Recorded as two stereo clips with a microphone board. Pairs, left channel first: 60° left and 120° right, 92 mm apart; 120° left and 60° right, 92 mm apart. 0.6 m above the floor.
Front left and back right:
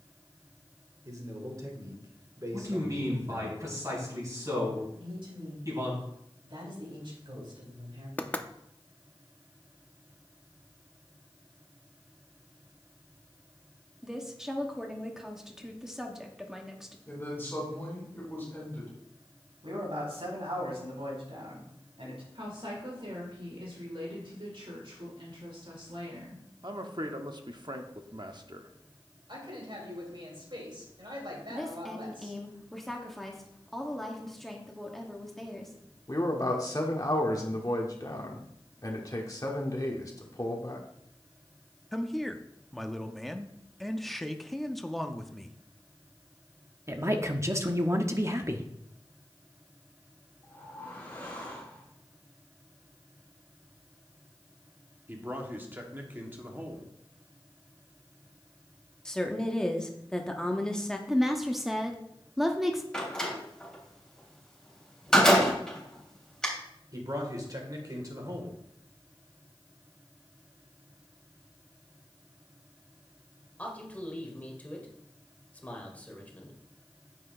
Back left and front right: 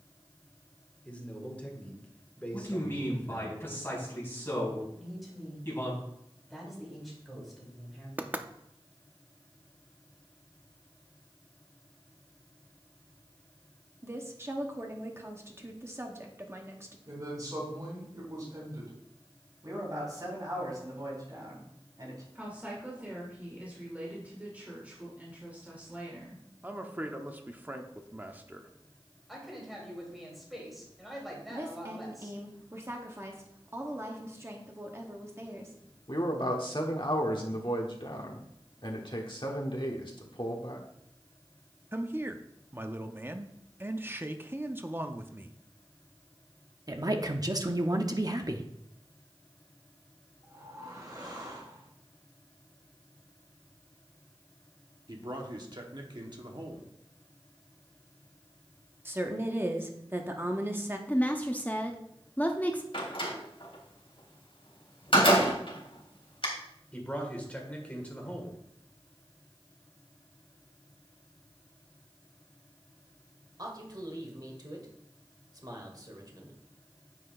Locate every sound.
1.1 s a man speaking: 165° right, 2 m
2.5 s a man speaking: 175° right, 3.5 m
5.0 s a man speaking: 150° right, 4.5 m
8.2 s knocking: straight ahead, 0.5 m
14.0 s a woman speaking: 40° right, 1.2 m
17.1 s a woman speaking: 10° right, 4.5 m
19.6 s a man speaking: 110° right, 4.5 m
22.4 s a woman speaking: 130° right, 2 m
26.6 s a man speaking: 125° right, 0.9 m
29.3 s a woman speaking: 150° right, 3.5 m
31.5 s a woman speaking: 25° right, 1.1 m
36.1 s a man speaking: 105° left, 1.2 m
41.9 s a man speaking: 25° right, 0.6 m
46.9 s a man speaking: 80° right, 0.8 m
50.4 s a whoosh: 5° right, 3 m
55.1 s a man speaking: 60° right, 1.4 m
59.0 s a woman speaking: 15° right, 1.0 m
61.1 s a woman speaking: 155° left, 0.8 m
62.9 s a door slam: 145° left, 3 m
66.9 s a man speaking: 165° right, 2 m
73.6 s a man speaking: 15° right, 1.9 m